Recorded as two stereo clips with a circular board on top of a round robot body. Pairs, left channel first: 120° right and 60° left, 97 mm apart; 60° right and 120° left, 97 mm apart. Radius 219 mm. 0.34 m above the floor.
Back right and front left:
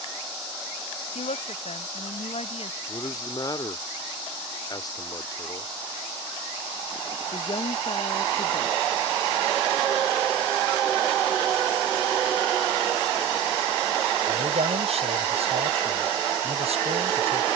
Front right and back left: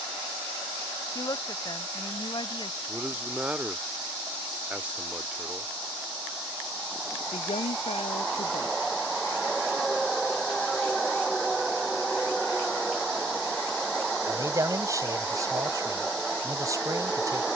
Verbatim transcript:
He looked at them, and a new idea. What is the matter? Asked the Mud Turtle. The young child forgot. They lay down in the shade of a small tree near the spring to take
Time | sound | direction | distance
1.1 | a woman speaking | 120° right | ?
2.9 | a man speaking | 165° right | ?
7.3 | a woman speaking | 80° right | ?
14.3 | a man speaking | 60° left | ?